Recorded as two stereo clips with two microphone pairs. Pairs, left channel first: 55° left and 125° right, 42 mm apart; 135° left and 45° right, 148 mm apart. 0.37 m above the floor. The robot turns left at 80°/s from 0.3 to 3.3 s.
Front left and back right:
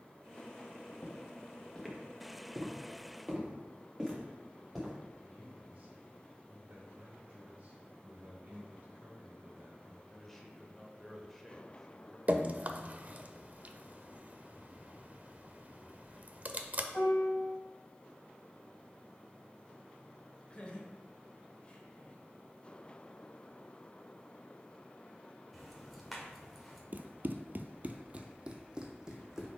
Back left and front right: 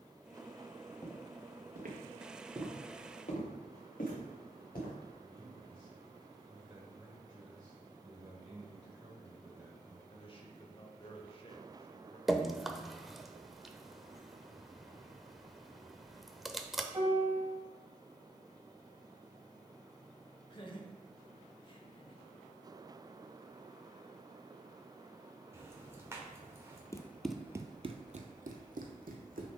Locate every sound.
1.0 s footsteps: 65° left, 1.9 m; by 4.9 s 145° left, 4.5 m
5.2 s a man speaking: 100° right, 1.2 m
10.1 s a man speaking: 135° left, 1.0 m
12.3 s dripping: 135° right, 0.5 m
16.9 s a piano: 10° left, 2.5 m
20.5 s laughter: 100° left, 1.2 m
25.5 s ticking: 30° right, 1.2 m
26.9 s running footsteps: 165° right, 0.6 m; by 29.5 s 50° right, 1.5 m